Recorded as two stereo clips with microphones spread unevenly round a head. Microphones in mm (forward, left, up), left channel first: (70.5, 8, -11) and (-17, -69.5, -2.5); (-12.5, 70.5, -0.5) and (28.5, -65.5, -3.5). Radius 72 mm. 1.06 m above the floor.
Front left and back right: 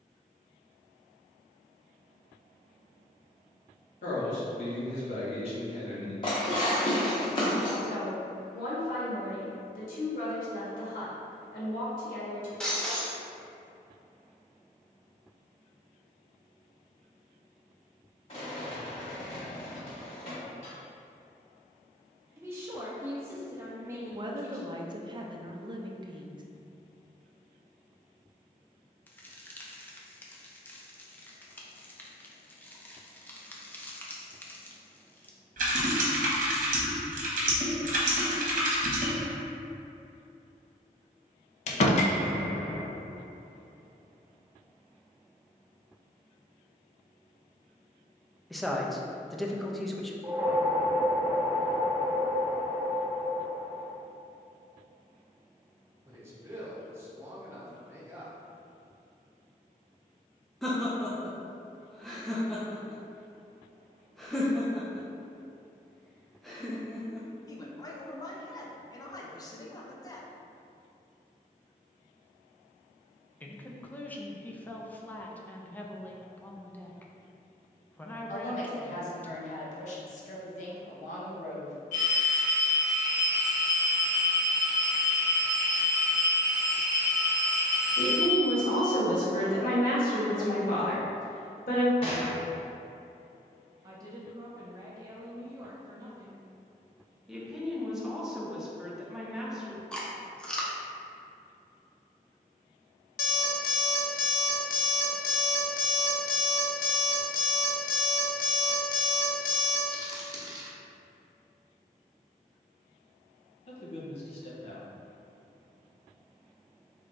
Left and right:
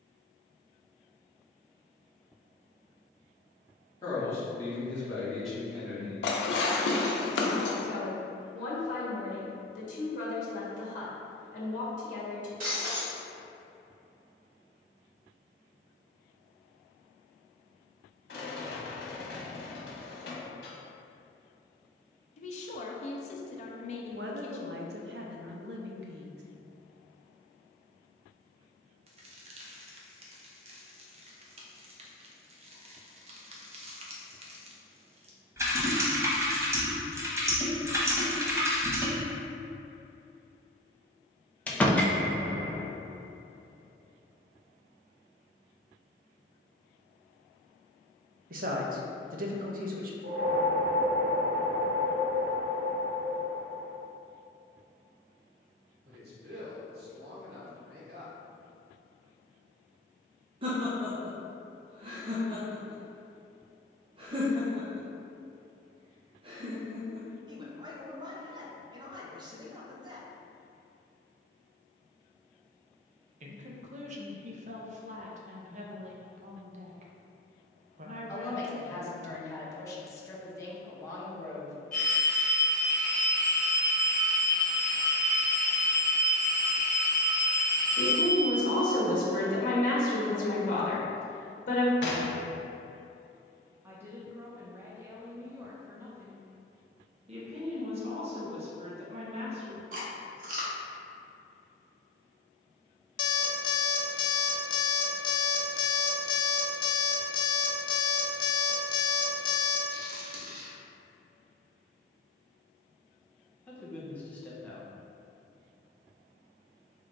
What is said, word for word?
Charles, leaving his baggage in Canada. So, one fine morning, the two brothers left the hut and walked together to. To be sure, he insisted on remaining in the Whether the kitchen. lights of heaven are living beings. Besides, the difficulties which But its bill is long enough to make up. He went right over my head, and I was sitting on the deck. In conclusion, he fell flat and heavily upon the deck. When I A ran lunatic toward hasn't learned how to push a strip of ink along a groove. The opinion was also whispered that my master was my father, but of I didn't grow up in Rag Alley, New York for nothing. The opinion was also whispered that my master. Have the goodness to step out.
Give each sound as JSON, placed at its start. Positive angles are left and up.
{"t": 4.0, "sound": "a man speaking", "azimuth_deg": 40, "distance_m": 2.0}
{"t": 6.2, "sound": "dishes clattering", "azimuth_deg": 105, "distance_m": 0.8}
{"t": 7.8, "sound": "a woman speaking", "azimuth_deg": 70, "distance_m": 1.4}
{"t": 12.6, "sound": "breaking glass", "azimuth_deg": -45, "distance_m": 1.7}
{"t": 18.3, "sound": "a rattle", "azimuth_deg": 95, "distance_m": 1.2}
{"t": 22.4, "sound": "a woman speaking", "azimuth_deg": 145, "distance_m": 0.7}
{"t": 24.1, "sound": "a woman speaking", "azimuth_deg": -85, "distance_m": 0.6}
{"t": 29.1, "sound": "a crack", "azimuth_deg": -30, "distance_m": 0.7}
{"t": 35.6, "sound": "typing on a keyboard", "azimuth_deg": -145, "distance_m": 1.0}
{"t": 41.7, "sound": "a door slam", "azimuth_deg": 25, "distance_m": 0.7}
{"t": 48.5, "sound": "a man speaking", "azimuth_deg": -45, "distance_m": 0.7}
{"t": 50.2, "sound": "a whoosh", "azimuth_deg": -65, "distance_m": 1.8}
{"t": 56.0, "sound": "a man speaking", "azimuth_deg": -70, "distance_m": 1.4}
{"t": 60.6, "sound": "laughter", "azimuth_deg": -40, "distance_m": 0.6}
{"t": 67.5, "sound": "a man speaking", "azimuth_deg": -15, "distance_m": 0.8}
{"t": 73.4, "sound": "a woman speaking", "azimuth_deg": -35, "distance_m": 0.6}
{"t": 78.3, "sound": "a woman speaking", "azimuth_deg": 35, "distance_m": 1.0}
{"t": 81.9, "sound": "a phone ringing", "azimuth_deg": 25, "distance_m": 1.5}
{"t": 88.0, "sound": "a woman speaking", "azimuth_deg": 75, "distance_m": 1.3}
{"t": 92.0, "sound": "knocking", "azimuth_deg": 95, "distance_m": 0.7}
{"t": 93.8, "sound": "a woman speaking", "azimuth_deg": -120, "distance_m": 0.6}
{"t": 97.3, "sound": "a woman speaking", "azimuth_deg": -50, "distance_m": 1.0}
{"t": 99.9, "sound": "chewing", "azimuth_deg": -40, "distance_m": 0.9}
{"t": 103.2, "sound": "an alarm clock", "azimuth_deg": 50, "distance_m": 0.6}
{"t": 109.9, "sound": "a crack", "azimuth_deg": -85, "distance_m": 0.9}
{"t": 113.7, "sound": "a man speaking", "azimuth_deg": 25, "distance_m": 0.8}